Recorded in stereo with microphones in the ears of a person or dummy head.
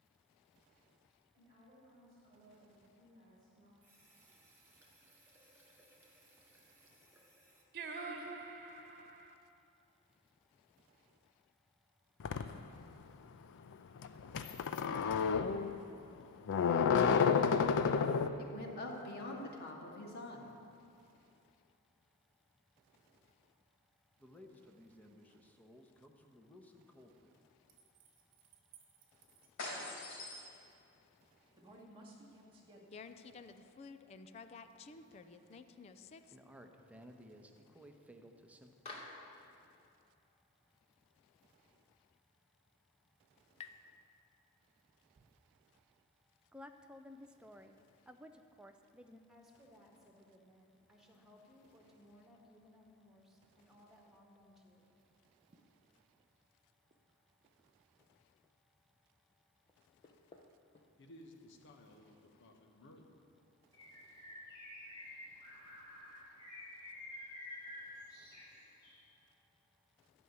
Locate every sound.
1.3 s a woman speaking: 20° right (ahead or behind), 5.5 m
3.8 s a running tap: 10° right (ahead or behind), 2.5 m
7.7 s singing: 50° right (ahead or behind), 1.2 m
12.2 s a door slam: 65° left (ahead or behind), 0.6 m
18.4 s a woman speaking: 50° left (ahead or behind), 2 m
24.2 s a man speaking: 5° left (ahead or behind), 1.1 m
27.7 s keys jangling: 45° right (ahead or behind), 1.4 m
29.6 s breaking glass: 75° left (ahead or behind), 4 m
31.6 s a woman speaking: 20° right (ahead or behind), 2 m
32.9 s a woman speaking: 30° left (ahead or behind), 0.6 m
36.3 s a man speaking: 10° right (ahead or behind), 0.9 m
38.9 s a clap: 30° left (ahead or behind), 2.5 m
43.6 s tapping: 35° left (ahead or behind), 0.6 m
45.2 s a thud: 30° right (ahead or behind), 0.6 m
46.5 s a woman speaking: 5° right (ahead or behind), 0.5 m
49.3 s a woman speaking: 5° right (ahead or behind), 1.8 m
55.5 s footsteps: 40° right (ahead or behind), 2 m; by 60.9 s 35° left (ahead or behind), 1.6 m
61.0 s a man speaking: 60° left (ahead or behind), 1.6 m
63.7 s a bird: 20° left (ahead or behind), 5 m